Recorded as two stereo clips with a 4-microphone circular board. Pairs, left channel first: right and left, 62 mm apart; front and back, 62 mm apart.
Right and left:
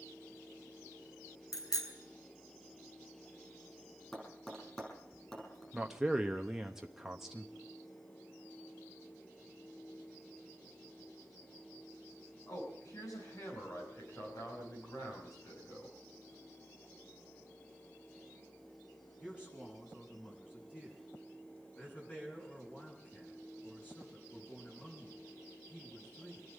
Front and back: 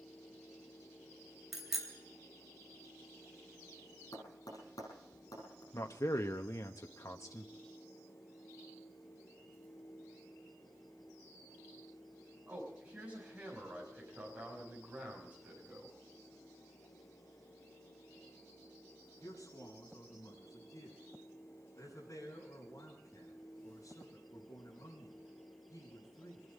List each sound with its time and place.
1.5 s a bicycle bell: 95° right, 3 m
4.1 s tapping: 10° right, 5.5 m
5.7 s a man speaking: 10° left, 0.8 m
12.5 s a man speaking: 115° right, 5 m
19.2 s a man speaking: 30° right, 5 m